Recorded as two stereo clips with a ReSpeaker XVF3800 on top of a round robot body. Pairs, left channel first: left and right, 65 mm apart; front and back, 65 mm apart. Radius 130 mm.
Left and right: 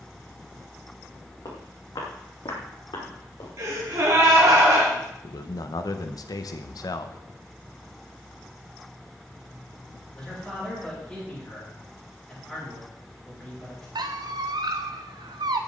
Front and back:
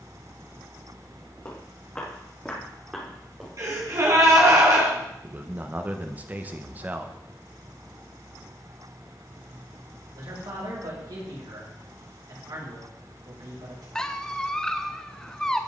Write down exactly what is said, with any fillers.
It was none other than Stacy himself. Let her father but give me her, and Arnor will be but a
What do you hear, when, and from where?
1.4 s footsteps: 60° left, 4 m; by 3.5 s 105° left, 3.5 m
3.6 s a gasp: 140° right, 2.5 m
5.2 s a man speaking: 115° left, 1.0 m
10.2 s a man speaking: 175° left, 6.5 m
13.9 s a squeak: 80° right, 0.6 m